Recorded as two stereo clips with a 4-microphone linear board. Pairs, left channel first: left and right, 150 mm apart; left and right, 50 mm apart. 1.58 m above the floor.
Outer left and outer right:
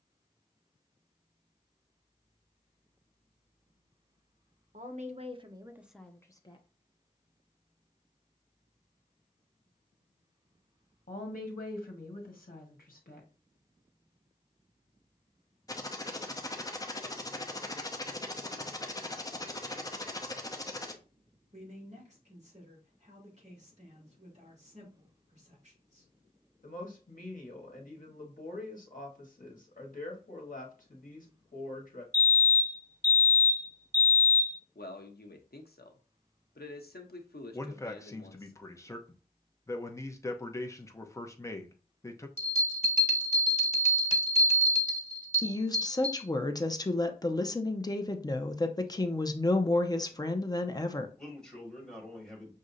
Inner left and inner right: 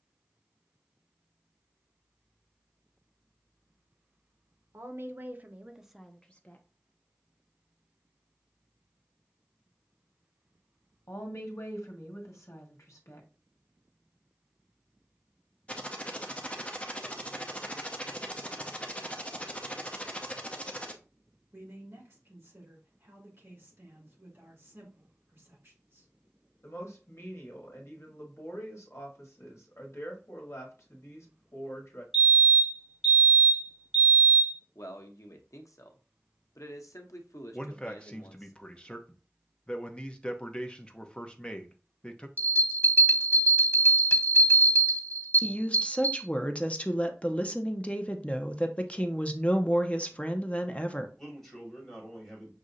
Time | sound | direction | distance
4.7 | a woman speaking | 55° right (ahead or behind) | 0.9 m
11.1 | a woman speaking | 65° left (ahead or behind) | 1.4 m
15.7 | typing on a keyboard | 20° left (ahead or behind) | 0.7 m
21.5 | a man speaking | 45° right (ahead or behind) | 2.5 m
26.6 | a woman speaking | 60° left (ahead or behind) | 1.5 m
32.1 | a fire alarm | 15° right (ahead or behind) | 2 m
34.8 | a man speaking | 80° left | 0.9 m
37.5 | a man speaking | 20° left (ahead or behind) | 0.8 m
42.4 | a bell | 45° left (ahead or behind) | 1.0 m
45.4 | a woman speaking | 25° left (ahead or behind) | 0.6 m
51.2 | a man speaking | centre (ahead or behind) | 1.9 m